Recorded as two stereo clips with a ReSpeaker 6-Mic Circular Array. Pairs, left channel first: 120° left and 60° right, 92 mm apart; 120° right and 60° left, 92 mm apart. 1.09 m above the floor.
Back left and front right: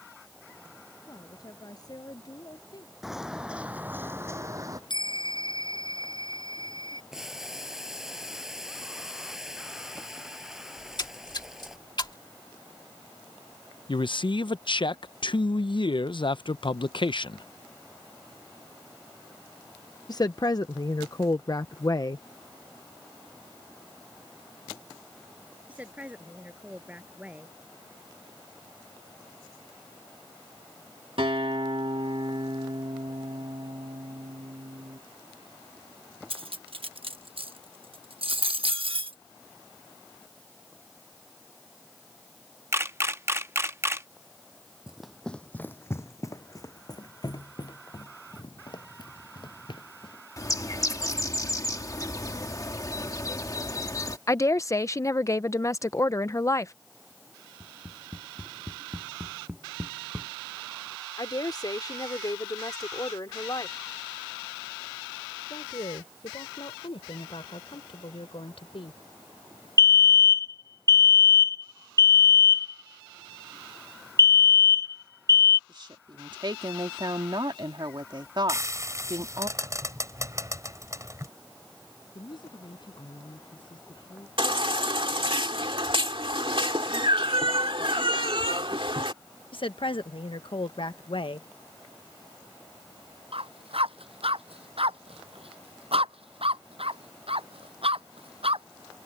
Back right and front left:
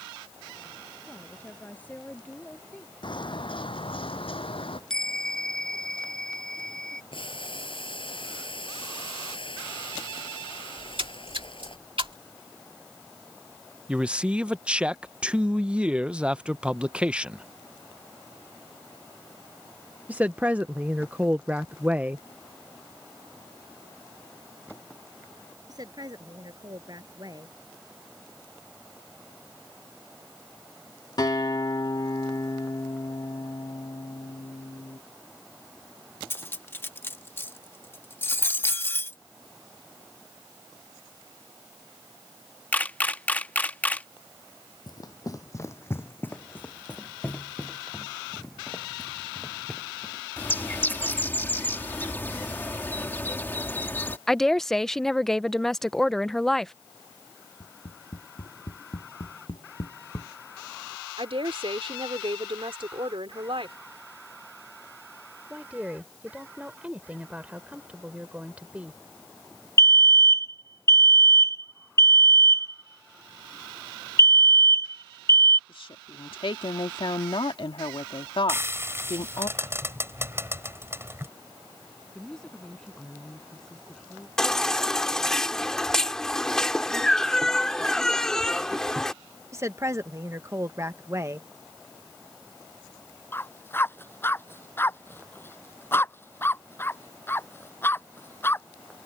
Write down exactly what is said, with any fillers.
Well, whatever I say I do, I think. You receive a check two years after publication. She said presently in her cold, rapid way. She said presently in her cold, rapid way. I dare say she never gave a domestic order in her life. I dare say she never gave a domestic order in her life. Gregory, you don't know anything about how comfortable you're going to be. The ship being taken, they found not in her what they thought, being all... The music of ancient Ireland consisted of... She said presently in her cold, rapid way.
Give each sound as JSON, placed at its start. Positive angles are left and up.
{"t": 1.1, "sound": "a woman speaking", "azimuth_deg": 165}
{"t": 3.0, "sound": "footsteps", "azimuth_deg": -150}
{"t": 4.9, "sound": "a bell", "azimuth_deg": 155}
{"t": 7.1, "sound": "boiling", "azimuth_deg": -145}
{"t": 10.8, "sound": "a splash", "azimuth_deg": 80}
{"t": 13.9, "sound": "a man speaking", "azimuth_deg": 135}
{"t": 20.1, "sound": "a woman speaking", "azimuth_deg": 125}
{"t": 25.7, "sound": "a woman speaking", "azimuth_deg": 15}
{"t": 31.2, "sound": "a guitar", "azimuth_deg": -75}
{"t": 36.3, "sound": "cutlery clinking", "azimuth_deg": -55}
{"t": 42.7, "sound": "a camera shutter", "azimuth_deg": -70}
{"t": 44.9, "sound": "running footsteps", "azimuth_deg": -140}
{"t": 50.4, "sound": "a bird", "azimuth_deg": 170}
{"t": 54.3, "sound": "a woman speaking", "azimuth_deg": 155}
{"t": 57.6, "sound": "tapping", "azimuth_deg": -135}
{"t": 61.2, "sound": "a woman speaking", "azimuth_deg": 75}
{"t": 65.5, "sound": "a woman speaking", "azimuth_deg": 135}
{"t": 69.8, "sound": "a fire alarm", "azimuth_deg": -75}
{"t": 75.7, "sound": "a woman speaking", "azimuth_deg": -95}
{"t": 78.5, "sound": "frying", "azimuth_deg": -5}
{"t": 82.2, "sound": "a woman speaking", "azimuth_deg": 155}
{"t": 84.4, "sound": "a baby crying", "azimuth_deg": -35}
{"t": 89.5, "sound": "a woman speaking", "azimuth_deg": 115}
{"t": 93.3, "sound": "a dog barking", "azimuth_deg": -55}